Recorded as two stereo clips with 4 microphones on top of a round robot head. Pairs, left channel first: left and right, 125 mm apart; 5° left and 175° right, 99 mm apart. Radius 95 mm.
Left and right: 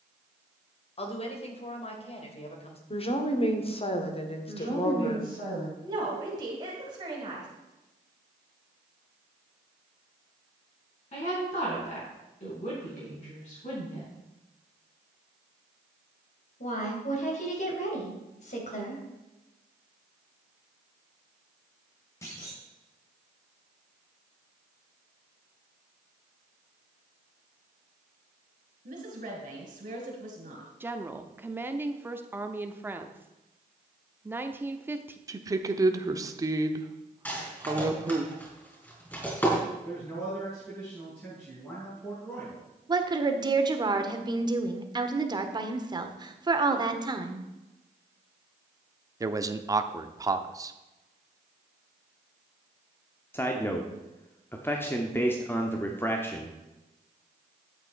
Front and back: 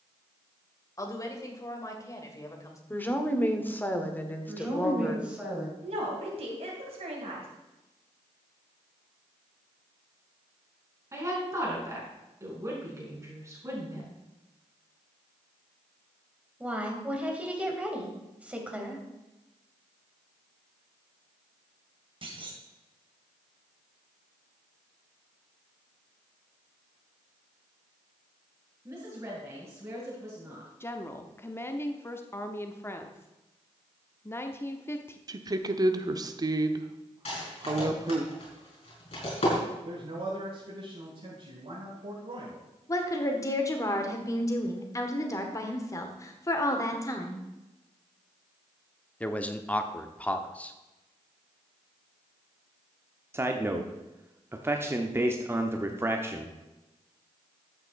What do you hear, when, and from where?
1.0 s a woman speaking: 60° left, 2.5 m
2.9 s a woman speaking: 75° left, 1.7 m
4.5 s a woman speaking: 110° left, 6.5 m
5.8 s a woman speaking: 150° right, 3 m
11.1 s a woman speaking: 130° left, 5.5 m
16.6 s a woman speaking: 110° left, 3 m
22.2 s a clunk: 160° left, 2.5 m
28.9 s a woman speaking: 110° right, 4 m
30.8 s a woman speaking: 30° right, 0.9 m
35.3 s a woman speaking: 145° right, 0.9 m
37.2 s a rattle: 15° left, 5 m
39.7 s a man speaking: 170° left, 5 m
42.9 s a woman speaking: 45° right, 1.5 m
49.2 s a man speaking: 55° right, 0.9 m
53.3 s a man speaking: 145° left, 1.1 m